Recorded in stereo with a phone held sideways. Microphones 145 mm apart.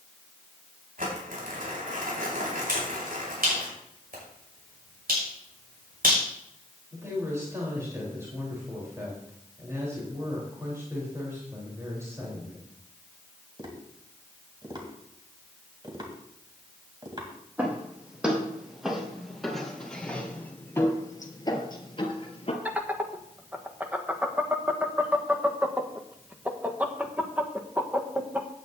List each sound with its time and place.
1.0 s crumpling: 75° right (ahead or behind), 4.5 m
2.7 s a finger snap: 85° right, 6 m
6.9 s a woman speaking: 20° right (ahead or behind), 4 m
13.6 s tapping: 30° right (ahead or behind), 2.5 m
17.6 s footsteps: 10° right (ahead or behind), 4 m; by 22.6 s 45° left (ahead or behind), 2.0 m
22.6 s laughter: 10° right (ahead or behind), 1.1 m